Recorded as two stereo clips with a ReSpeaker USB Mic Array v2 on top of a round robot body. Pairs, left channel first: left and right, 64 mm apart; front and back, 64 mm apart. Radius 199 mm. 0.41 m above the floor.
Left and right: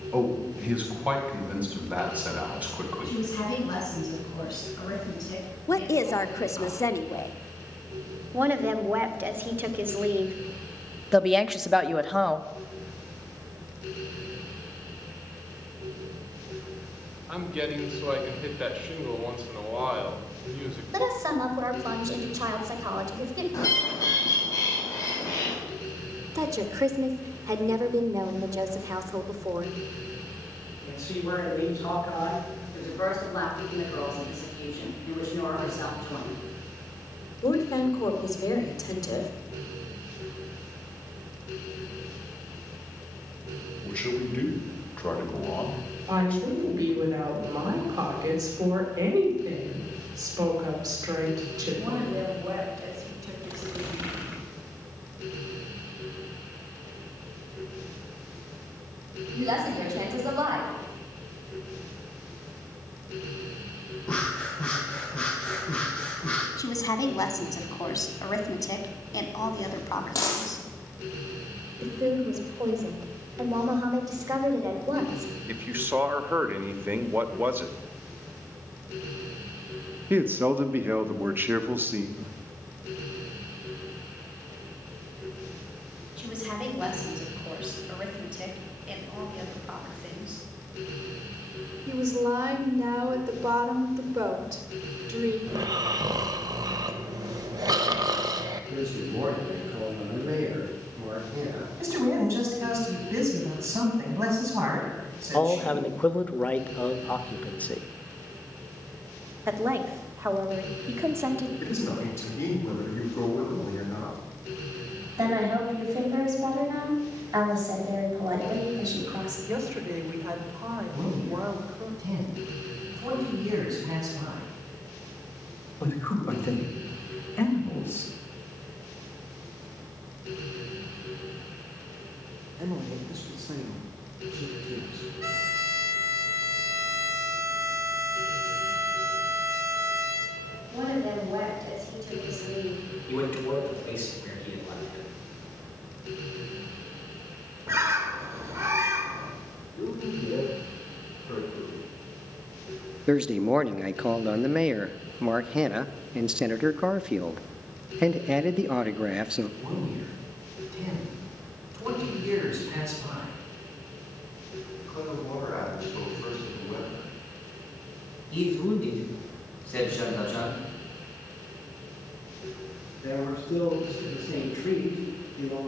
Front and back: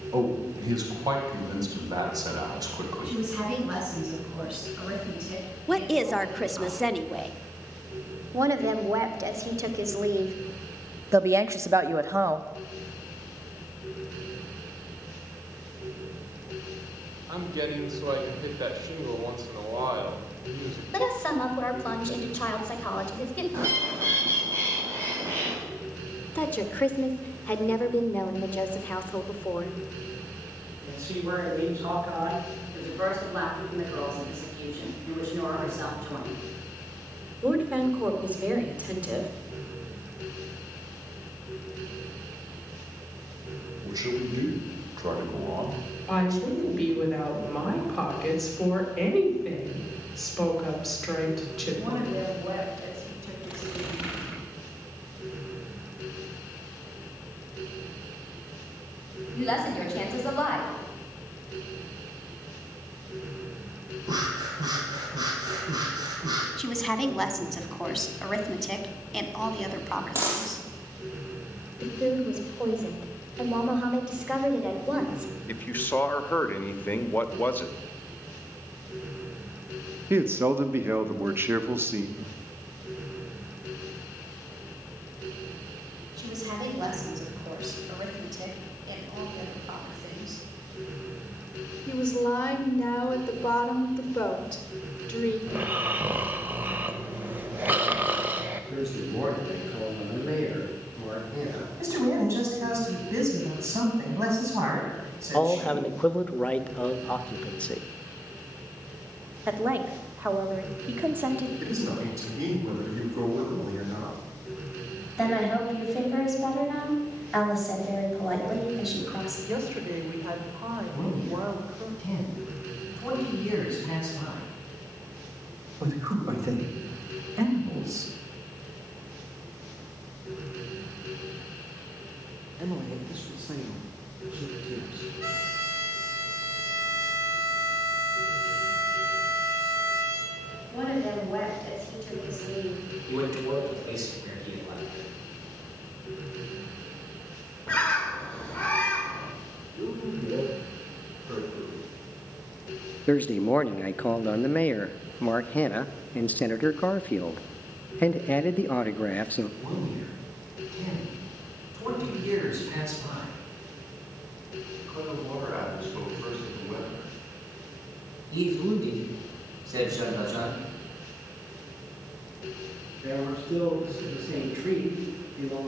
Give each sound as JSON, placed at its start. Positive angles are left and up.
{"t": 0.1, "sound": "a man speaking", "azimuth_deg": -160, "distance_m": 3.5}
{"t": 3.0, "sound": "a woman speaking", "azimuth_deg": 110, "distance_m": 8.0}
{"t": 5.7, "sound": "a woman speaking", "azimuth_deg": 90, "distance_m": 1.1}
{"t": 8.3, "sound": "a woman speaking", "azimuth_deg": -145, "distance_m": 1.6}
{"t": 11.1, "sound": "a woman speaking", "azimuth_deg": -170, "distance_m": 1.1}
{"t": 17.3, "sound": "a man speaking", "azimuth_deg": -165, "distance_m": 2.0}
{"t": 20.9, "sound": "a woman speaking", "azimuth_deg": -70, "distance_m": 2.5}
{"t": 23.5, "sound": "a bird", "azimuth_deg": 135, "distance_m": 5.0}
{"t": 26.4, "sound": "a woman speaking", "azimuth_deg": -65, "distance_m": 1.6}
{"t": 30.8, "sound": "a man speaking", "azimuth_deg": 135, "distance_m": 7.5}
{"t": 32.7, "sound": "a woman speaking", "azimuth_deg": 130, "distance_m": 7.5}
{"t": 37.4, "sound": "a woman speaking", "azimuth_deg": 110, "distance_m": 2.5}
{"t": 43.8, "sound": "a man speaking", "azimuth_deg": 160, "distance_m": 3.0}
{"t": 46.1, "sound": "a woman speaking", "azimuth_deg": -85, "distance_m": 4.0}
{"t": 51.8, "sound": "a woman speaking", "azimuth_deg": -130, "distance_m": 5.0}
{"t": 53.4, "sound": "a squeak", "azimuth_deg": -105, "distance_m": 7.5}
{"t": 59.3, "sound": "a woman speaking", "azimuth_deg": -75, "distance_m": 5.0}
{"t": 64.1, "sound": "breathing", "azimuth_deg": 165, "distance_m": 3.5}
{"t": 66.6, "sound": "a woman speaking", "azimuth_deg": 90, "distance_m": 2.0}
{"t": 70.2, "sound": "a dropped coin", "azimuth_deg": 125, "distance_m": 3.5}
{"t": 71.8, "sound": "a woman speaking", "azimuth_deg": -105, "distance_m": 3.0}
{"t": 75.5, "sound": "a man speaking", "azimuth_deg": -50, "distance_m": 1.4}
{"t": 80.1, "sound": "a man speaking", "azimuth_deg": -135, "distance_m": 1.2}
{"t": 86.2, "sound": "a woman speaking", "azimuth_deg": -165, "distance_m": 3.5}
{"t": 91.9, "sound": "a woman speaking", "azimuth_deg": -70, "distance_m": 1.9}
{"t": 95.5, "sound": "snoring", "azimuth_deg": -115, "distance_m": 0.6}
{"t": 98.7, "sound": "a man speaking", "azimuth_deg": -95, "distance_m": 5.5}
{"t": 101.8, "sound": "a man speaking", "azimuth_deg": -135, "distance_m": 5.5}
{"t": 105.3, "sound": "a man speaking", "azimuth_deg": 50, "distance_m": 1.2}
{"t": 109.5, "sound": "a woman speaking", "azimuth_deg": -125, "distance_m": 1.8}
{"t": 111.6, "sound": "a man speaking", "azimuth_deg": 140, "distance_m": 8.0}
{"t": 115.2, "sound": "a woman speaking", "azimuth_deg": -95, "distance_m": 4.5}
{"t": 119.5, "sound": "a woman speaking", "azimuth_deg": -130, "distance_m": 3.0}
{"t": 120.9, "sound": "a man speaking", "azimuth_deg": -75, "distance_m": 5.5}
{"t": 125.8, "sound": "a man speaking", "azimuth_deg": 145, "distance_m": 3.0}
{"t": 132.6, "sound": "a man speaking", "azimuth_deg": -115, "distance_m": 1.6}
{"t": 135.2, "sound": "a violin", "azimuth_deg": -130, "distance_m": 0.9}
{"t": 140.7, "sound": "a woman speaking", "azimuth_deg": -75, "distance_m": 6.0}
{"t": 143.1, "sound": "a man speaking", "azimuth_deg": 150, "distance_m": 6.5}
{"t": 147.7, "sound": "a bird", "azimuth_deg": -65, "distance_m": 1.9}
{"t": 149.7, "sound": "a man speaking", "azimuth_deg": 125, "distance_m": 7.5}
{"t": 153.1, "sound": "a man speaking", "azimuth_deg": -30, "distance_m": 0.8}
{"t": 159.6, "sound": "a man speaking", "azimuth_deg": -130, "distance_m": 5.5}
{"t": 164.8, "sound": "a man speaking", "azimuth_deg": 115, "distance_m": 5.0}
{"t": 168.3, "sound": "a man speaking", "azimuth_deg": 160, "distance_m": 5.0}
{"t": 173.0, "sound": "a man speaking", "azimuth_deg": 130, "distance_m": 8.0}